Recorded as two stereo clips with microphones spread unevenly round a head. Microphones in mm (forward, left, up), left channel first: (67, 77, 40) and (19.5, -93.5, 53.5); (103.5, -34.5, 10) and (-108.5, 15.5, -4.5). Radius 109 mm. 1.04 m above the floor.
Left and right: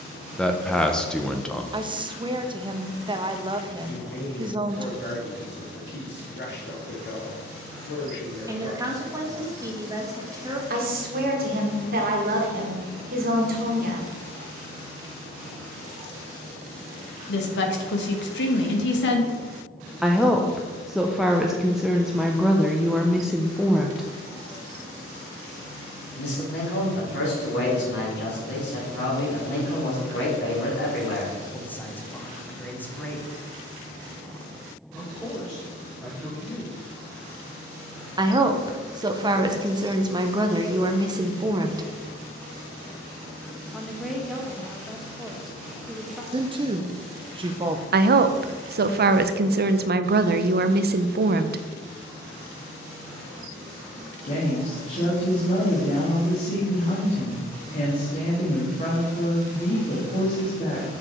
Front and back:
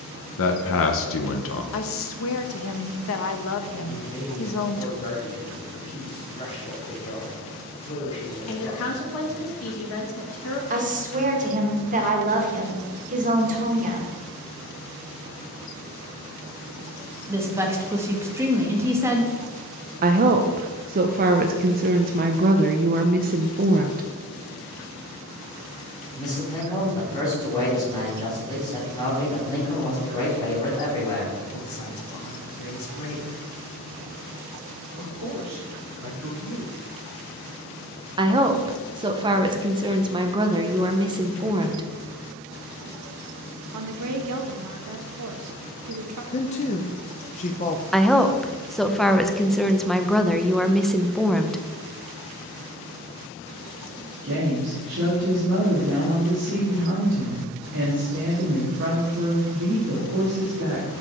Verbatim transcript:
That passed, he went on. I swear to him that I love him, his own daughter. And the consequences, Edie, let's have terrible. I swear to him that I love him, his own Tonya. This vexed Pussy extremely, and he said, I hope, so far as concerns my brother, you are misinformed. Missus Lincoln, the first to weigh this man justly, said proudly that Lincoln was a great favorite everywhere. Both sides fought. It's great. Of course, I do you. I hope, so far as concerns my brother, you are misinformed. When the great guilt of course, he would try. Then too, she fought. I hope, so far as concerns my brother, you are misinformed. James shoved his mother down on the seat behind him, and standing in front of her, beat the horse's back.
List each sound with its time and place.
0.4 s a man speaking: 10° right, 0.7 m
1.7 s a woman speaking: 40° right, 0.9 m
3.9 s a man speaking: 55° left, 2.5 m
8.5 s a woman speaking: 35° right, 1.6 m
10.7 s a woman speaking: 145° right, 1.6 m
17.3 s a woman speaking: 90° left, 1.3 m
20.0 s a woman speaking: 160° left, 0.5 m
26.1 s a man speaking: 60° left, 3.5 m
31.5 s a man speaking: 5° right, 1.6 m
34.9 s a man speaking: 160° left, 3.5 m
38.2 s a woman speaking: 155° right, 0.7 m
43.7 s a woman speaking: 165° left, 1.1 m
46.3 s a man speaking: 55° right, 0.6 m
47.9 s a woman speaking: 105° right, 0.6 m
54.2 s a woman speaking: 130° left, 2.5 m